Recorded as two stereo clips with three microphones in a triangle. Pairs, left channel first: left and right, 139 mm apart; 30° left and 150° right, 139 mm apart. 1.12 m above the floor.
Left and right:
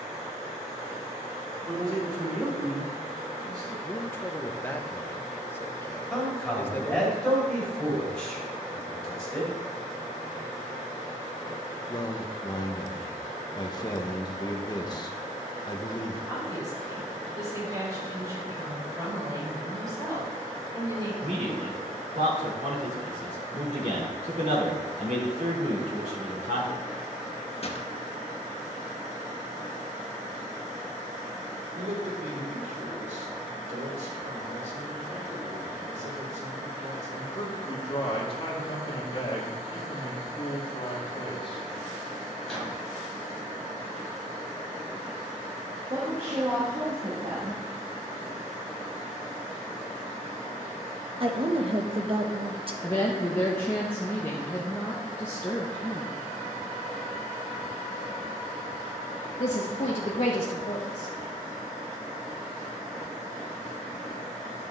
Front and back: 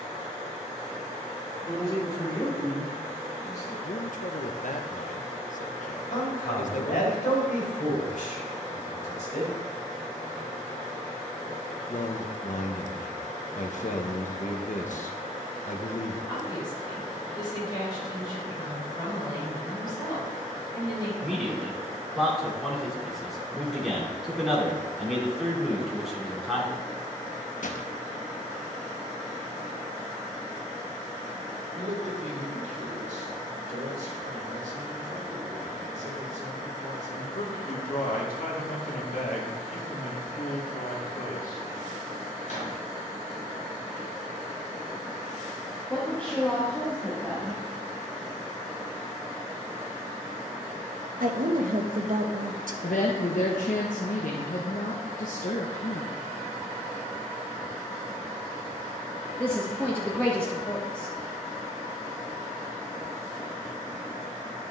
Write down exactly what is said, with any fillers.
What was it for you? It's real trouble with that man. Come, come, Ned, don't be foolish. Twisted. Don't mind me. Like I said, I want to do this. I believe. Obviously, the suggestion should come from Langdon himself. And immediately, Plop took one of his pieces, moved again, took another, and made the third move to which he was entitled. He looked at me really curious. Joyce comments on the and said that some complex and perfectly dry, tied him up in a bag and keep him in a cool, dry place. What would Sherlock Holmes have done? I only hope the bug won't. Evidently, their chance meeting had not disturbed him. This is a point of the greatest importance.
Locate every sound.
1.6 s a man speaking: 30° right, 4.5 m
3.8 s a man speaking: 20° left, 0.9 m
6.1 s a man speaking: 5° left, 4.5 m
11.9 s a man speaking: 35° left, 1.3 m
16.3 s a woman speaking: 25° right, 5 m
21.2 s a man speaking: 60° right, 3.5 m
27.6 s a gunshot: 50° left, 0.9 m
31.8 s a man speaking: 120° right, 3 m
37.1 s a man speaking: 40° left, 2.5 m
42.4 s a microwave: straight ahead, 5 m
45.9 s a woman speaking: 45° right, 2 m
51.2 s a woman speaking: 140° right, 1.1 m
52.8 s a woman speaking: 20° left, 1.0 m
59.4 s a woman speaking: 110° left, 1.3 m